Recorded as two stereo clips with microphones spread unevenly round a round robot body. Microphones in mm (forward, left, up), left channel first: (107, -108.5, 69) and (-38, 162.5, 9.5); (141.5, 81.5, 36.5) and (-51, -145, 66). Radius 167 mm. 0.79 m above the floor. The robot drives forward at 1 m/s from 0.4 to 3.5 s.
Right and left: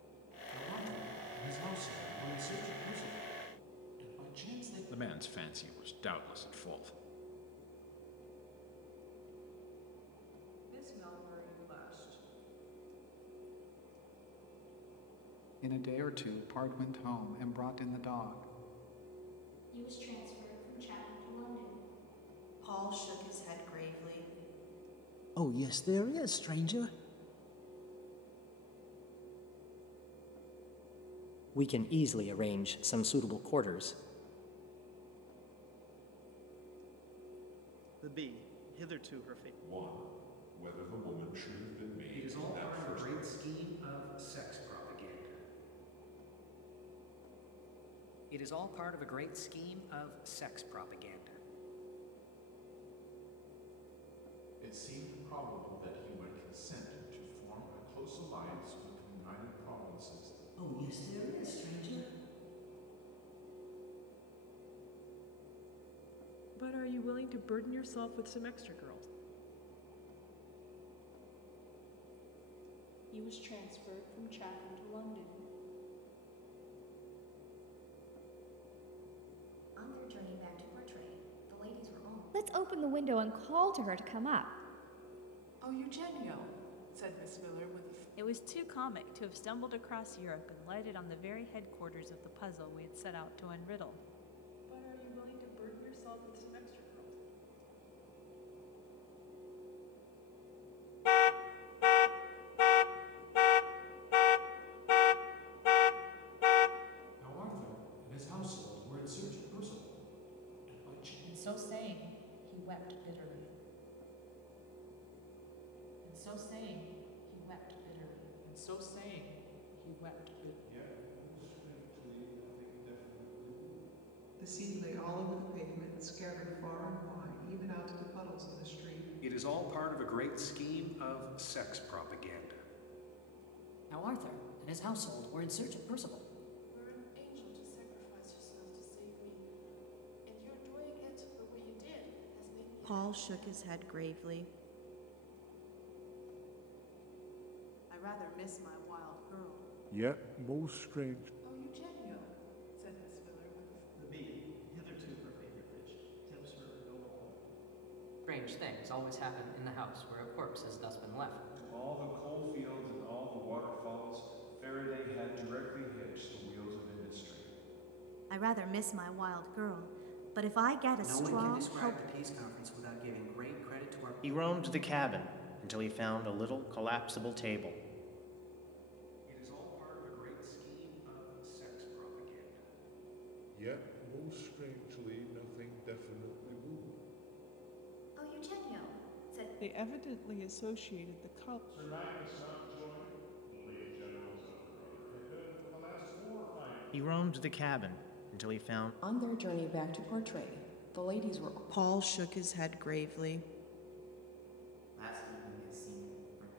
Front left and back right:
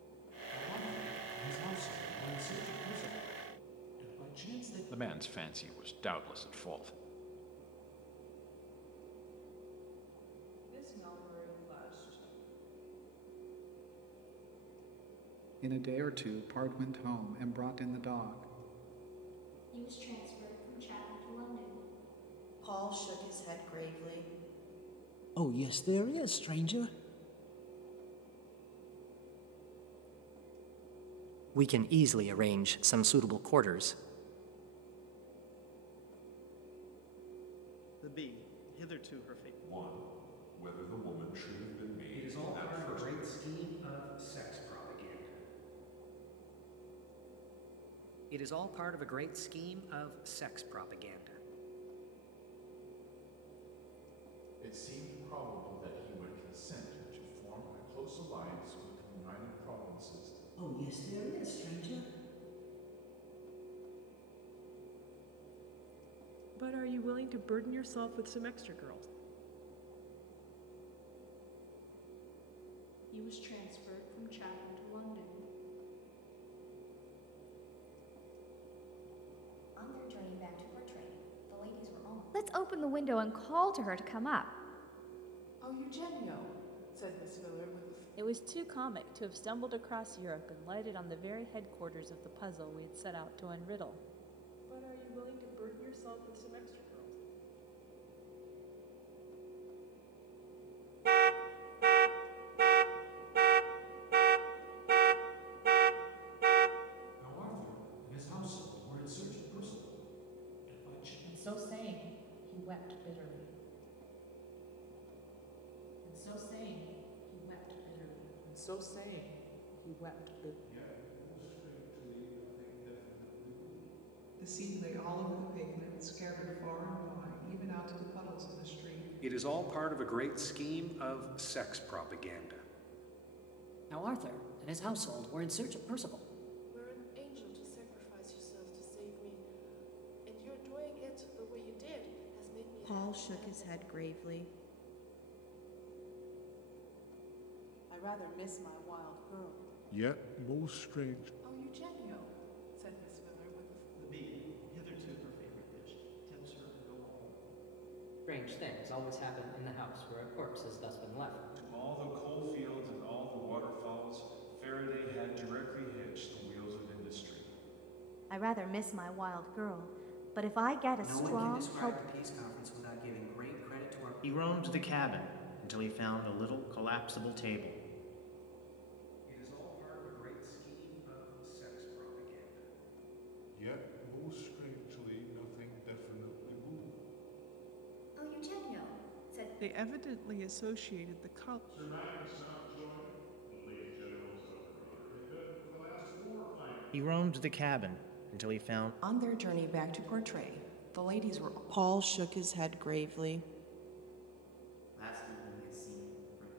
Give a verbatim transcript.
The man's fancy was doubtless at fault. In a day or two, Pard went home and brought in the dog. He was transferred from Chatham to London. Paul shook his head gravely. Oh, yes, there he is, stranger. We can easily arrange some suitable quarters. The bee, hitherto her fate. One, whether the woman should have been made. It is all part of a great scheme of sex propaganda. It is all part of a great scheme of sex propaganda. It seemed probable that he would consent to form a close alliance with the United Provinces. Oh, yes, there it is, stranger. But are you willing to burden yourself with some extra girls? He was transferred from Chatham to London. On their journey back to Portray, the ladies were all... Let's open the window and call to her to come up. Oh, Eugenio, said Miss Miller with... It was too comic to have stumbled across Europe and lighted on the very headquarters of the puzzle we had set out to unriddle. But are you willing to burden yourself with some extra girls? How Arthur and his household were in search of Percival, and by chance... And so saying, he wept bitterly. And so saying, he wept bitterly. And so saying, he wept bitterly. Yeah. The seed lay all over the pavement, scattered far and wide, even out to the puddles in the street. It is all part of a great scheme of sex propaganda. Now Arthur and his household were in search of Percival. You're an angel to sacrifice yourself to save me, and your doing it the way you did has made me... Paul shook his head gravely. I rather miss my wild girl. Yet most strange. Oh, Eugenio, said Miss Miller. The bee, hitherto her favorite dish, tempts her to go home. Strange things always happen in the house where a corpse has thus been left. To all the coal fields and all the waterfalls, Faraday had directly hitched the wheels of industry. I rather miss my wild girl, but if I get a no strong... No one can describe the peace conference without giving great credit to our... He roamed the cabin until he found a little collapsible table. It is all part of a great scheme of sex propaganda. Yet, most strangely, nothing definitely moved. Oh, Eugenio, said... They evidently associated the cup... Sir Knight not joined the late generals of the last war fight. He roamed the cabin until he found... On their journey back to Portray, the ladies were... Paul shook his head gravely.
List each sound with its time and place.
0.5 s a man speaking: 80° left, 6.5 m; by 4.8 s 105° left, 6.5 m
4.9 s a man speaking: 30° right, 1.1 m
10.7 s a woman speaking: 155° left, 5 m
15.6 s a man speaking: 75° right, 1.2 m
19.7 s a woman speaking: 5° right, 9.5 m
22.6 s a woman speaking: 25° right, 4.5 m
25.4 s a man speaking: 25° left, 0.7 m
31.6 s a man speaking: 140° right, 0.5 m
38.0 s a man speaking: 85° left, 1.0 m
39.6 s a man speaking: 55° left, 5.5 m
42.1 s a man speaking: 125° left, 8 m
48.3 s a man speaking: 95° right, 1.0 m
54.6 s a man speaking: 150° left, 4.5 m
60.6 s a man speaking: 20° right, 7.5 m
66.6 s a woman speaking: 105° right, 0.9 m
73.1 s a woman speaking: 10° left, 2.0 m
79.8 s a woman speaking: 75° left, 4 m
82.3 s a woman speaking: 125° left, 0.6 m
85.6 s a woman speaking: 125° left, 2.5 m
88.2 s a woman speaking: 55° right, 0.8 m
94.7 s a woman speaking: 55° right, 4.5 m
101.0 s an alarm: 70° right, 0.6 m
107.2 s a man speaking: 30° left, 9.5 m
111.2 s a woman speaking: 145° left, 3.5 m
116.0 s a woman speaking: 110° left, 5.5 m
118.4 s a woman speaking: 30° right, 2 m
120.6 s a man speaking: 95° left, 6.5 m
124.4 s a woman speaking: 165° left, 6.5 m
129.2 s a man speaking: 35° right, 2.5 m
133.9 s a man speaking: 40° right, 2 m
136.7 s a woman speaking: 40° right, 4 m
142.8 s a woman speaking: 95° left, 0.6 m
147.9 s a woman speaking: 20° right, 2 m
149.9 s a man speaking: 50° left, 0.6 m
151.4 s a woman speaking: 130° right, 3 m
154.0 s a man speaking: 175° left, 7 m
158.3 s a man speaking: 115° left, 2.5 m
161.6 s a man speaking: 160° right, 4.5 m
168.3 s a woman speaking: 140° left, 0.8 m
171.0 s a man speaking: 85° left, 3 m
174.2 s a man speaking: 35° left, 1.6 m
179.3 s a man speaking: 110° left, 7 m
183.5 s a man speaking: 60° left, 2.5 m
188.2 s a woman speaking: 10° right, 3.5 m
189.6 s a woman speaking: 135° right, 0.7 m
191.7 s a man speaking: 15° left, 5.5 m
196.9 s a man speaking: 90° right, 0.5 m
199.0 s a woman speaking: 140° right, 1.6 m
201.7 s a woman speaking: 80° right, 0.6 m
205.0 s a man speaking: 95° left, 9.5 m